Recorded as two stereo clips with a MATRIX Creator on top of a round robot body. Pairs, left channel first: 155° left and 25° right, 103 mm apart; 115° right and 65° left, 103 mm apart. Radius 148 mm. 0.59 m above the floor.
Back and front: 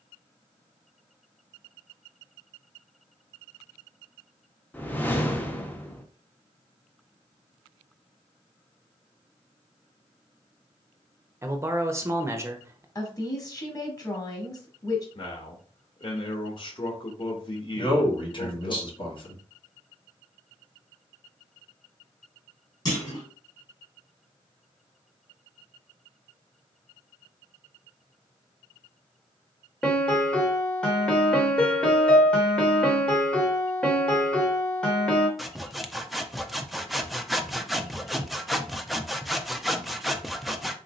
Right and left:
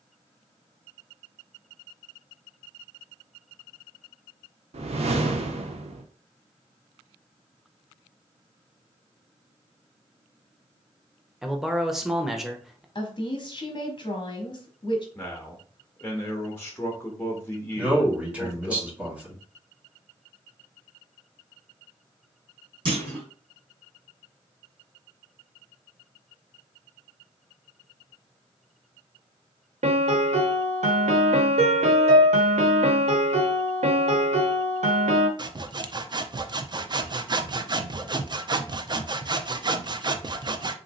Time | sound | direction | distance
4.7 | a whoosh | 85° left | 0.6 m
11.4 | a man speaking | 15° right | 0.8 m
12.9 | a woman speaking | 145° right | 1.1 m
15.2 | a man speaking | 175° left | 1.0 m
17.8 | a man speaking | 140° left | 1.9 m
22.9 | a clunk | 105° left | 2.0 m
29.8 | a piano | 75° left | 0.6 m
35.4 | sawing | 65° left | 0.6 m